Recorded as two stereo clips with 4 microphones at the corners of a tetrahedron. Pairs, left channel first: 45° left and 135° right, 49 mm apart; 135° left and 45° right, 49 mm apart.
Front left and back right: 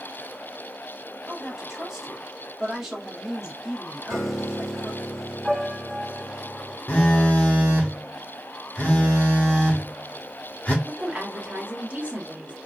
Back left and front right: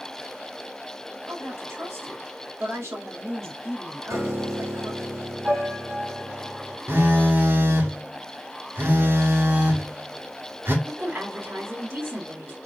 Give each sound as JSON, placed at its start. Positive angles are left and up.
{"t": 1.3, "sound": "a woman speaking", "azimuth_deg": -60, "distance_m": 2.5}
{"t": 4.1, "sound": "a piano", "azimuth_deg": -50, "distance_m": 2.5}
{"t": 6.9, "sound": "a phone buzzing", "azimuth_deg": -15, "distance_m": 1.4}
{"t": 10.8, "sound": "a woman speaking", "azimuth_deg": -75, "distance_m": 1.9}